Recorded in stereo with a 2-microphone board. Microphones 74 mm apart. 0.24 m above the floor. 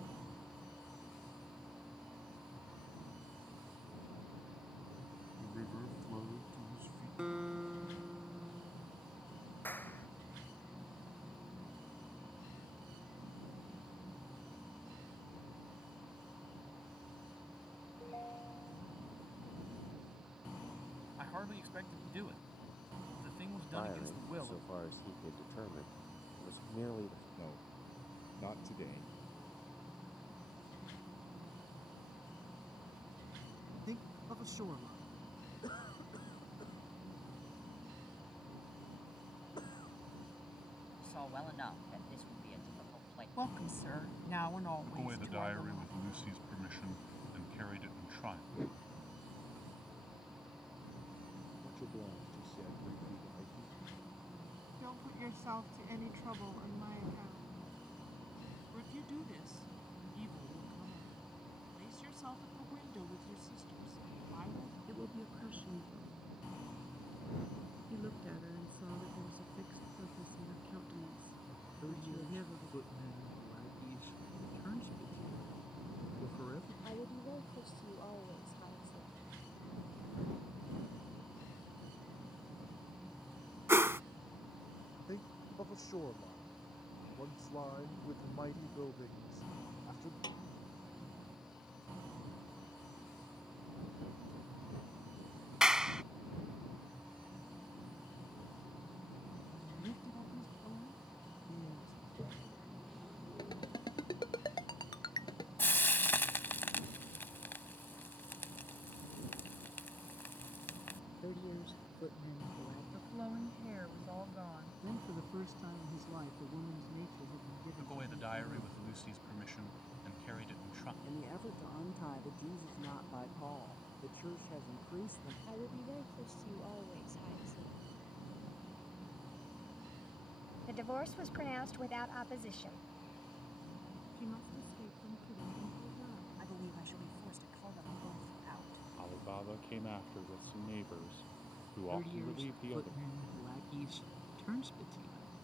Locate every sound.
5.4 s a man speaking: 15° left (ahead or behind); by 7.1 s 40° right (ahead or behind)
7.2 s a guitar: 15° right (ahead or behind)
9.7 s a clap: 25° left (ahead or behind)
18.0 s a ringtone: 40° left (ahead or behind)
21.2 s a man speaking: 25° right (ahead or behind)
23.6 s a man speaking: 35° left (ahead or behind)
27.4 s a man speaking: 45° left (ahead or behind)
33.9 s a man speaking: 55° right (ahead or behind)
35.6 s a cough: 80° left
41.0 s a man speaking: 15° left (ahead or behind)
43.4 s a woman speaking: 35° left (ahead or behind)
44.9 s a man speaking: 20° right (ahead or behind)
48.5 s a whoosh: 10° left (ahead or behind)
51.6 s a man speaking: 5° right (ahead or behind)
54.8 s a woman speaking: 40° right (ahead or behind)
58.7 s a woman speaking: 10° right (ahead or behind)
64.9 s a woman speaking: 20° right (ahead or behind)
71.8 s a man speaking: 30° left (ahead or behind)
76.8 s a woman speaking: 70° left (ahead or behind)
83.7 s a whoosh: 35° right (ahead or behind)
85.1 s a man speaking: 55° left (ahead or behind)
90.2 s a snare drum: 75° left (ahead or behind)
95.6 s a clap: 10° right (ahead or behind)
99.5 s a woman speaking: 50° left (ahead or behind)
102.0 s a toilet flushing: 10° left (ahead or behind)
103.4 s a ringtone: 75° left (ahead or behind)
105.6 s frying: 30° left (ahead or behind)
111.2 s a man speaking: 70° left (ahead or behind)
112.9 s a woman speaking: 20° right (ahead or behind)
114.8 s a man speaking: 50° right (ahead or behind)
117.8 s a man speaking: 10° left (ahead or behind)
121.0 s a woman speaking: 25° left (ahead or behind)
125.4 s a woman speaking: 5° left (ahead or behind)
130.7 s a woman speaking: 15° left (ahead or behind)
134.2 s a woman speaking: 20° left (ahead or behind)
136.4 s a woman speaking: 40° right (ahead or behind)
139.0 s a man speaking: 20° left (ahead or behind)
141.9 s a man speaking: centre (ahead or behind)